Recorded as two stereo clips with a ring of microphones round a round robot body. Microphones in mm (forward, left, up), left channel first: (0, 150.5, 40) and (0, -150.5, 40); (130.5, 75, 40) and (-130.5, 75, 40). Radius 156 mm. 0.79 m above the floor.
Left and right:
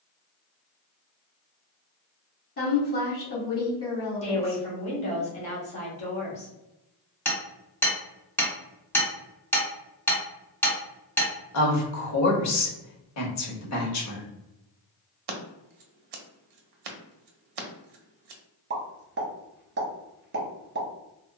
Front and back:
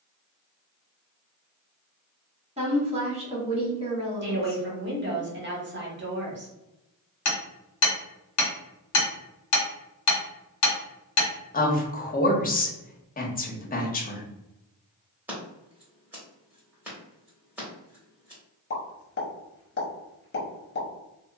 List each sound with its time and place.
2.6 s a woman speaking: 120° left, 1.4 m
4.2 s a woman speaking: 150° left, 1.2 m
7.2 s hammering: 5° left, 0.9 m
11.5 s a woman speaking: 55° left, 1.0 m
15.3 s scissors: 95° right, 0.6 m
18.7 s a pop: 40° right, 0.8 m